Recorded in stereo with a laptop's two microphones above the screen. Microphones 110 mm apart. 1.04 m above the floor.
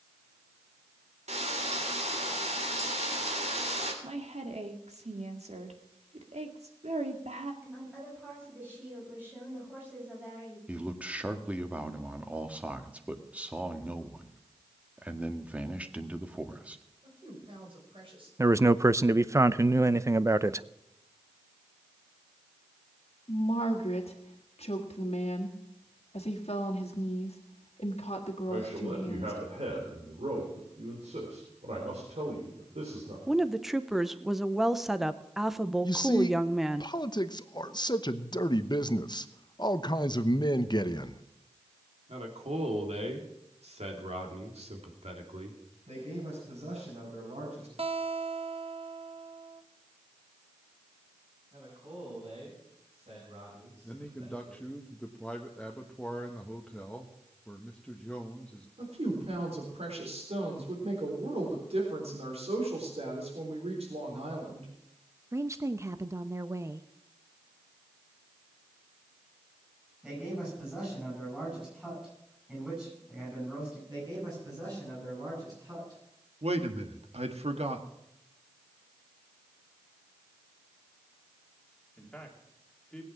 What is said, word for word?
My head aches, he answered. It aches very badly. Other parts of the shield were shown the horses of Ares. He looked sharply about him on all sides, but saw no one, and then vanished into the forest. A few pounds of precious. There was no person to be found who knew anything about it. Margaret, choked the man, as he fell on his knees and caught the girl's two hands. I shall let you have the head and the robe if you insist, but I must tell you that this is not... One of the troopers was a well-set-up, affable, you cool see, young man. Politics are such a dirty business. All kinds of men get in. Kinda cold, eh? Said Rodney sympathetically. They gave us possession of their largest... Kinda cold, eh? Said Rodney. Then they conduct you to the private abattoir in the hotel, where Mister Jones is... A few pounds of precious stones would make a world of difference in our social status when we reach Long Island. Strange thing happened on their way. They gave us possession of their largest hut, in which they had been roasting. They gave us possession of their largest hut. Wait a minute, I'd forgotten. In fact, people...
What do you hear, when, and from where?
1.3 s frying: 85° right, 3 m
4.0 s a woman speaking: 85° right, 2.0 m
7.6 s a woman speaking: 15° right (ahead or behind), 7.5 m
10.7 s a man speaking: 15° right (ahead or behind), 1.7 m
17.0 s a woman speaking: 55° right (ahead or behind), 5 m
18.4 s a man speaking: 25° right (ahead or behind), 0.6 m
23.3 s a woman speaking: 70° left (ahead or behind), 1.6 m
28.5 s a man speaking: 70° right (ahead or behind), 4 m
33.3 s a woman speaking: centre (ahead or behind), 0.8 m
35.8 s a man speaking: 40° left (ahead or behind), 0.9 m
42.1 s a man speaking: 75° right (ahead or behind), 3 m
45.9 s a man speaking: 70° right (ahead or behind), 6.5 m
47.8 s a guitar: 60° right (ahead or behind), 0.6 m
51.5 s a man speaking: 70° right (ahead or behind), 7 m
53.8 s a man speaking: 10° left (ahead or behind), 1.5 m
58.8 s a woman speaking: 70° right (ahead or behind), 4 m
65.3 s a woman speaking: 25° right (ahead or behind), 0.7 m
70.0 s a man speaking: 10° right (ahead or behind), 9 m
73.9 s a man speaking: 35° right (ahead or behind), 8.5 m
76.4 s a man speaking: 70° right (ahead or behind), 1.7 m
82.0 s a man speaking: 10° left (ahead or behind), 2.5 m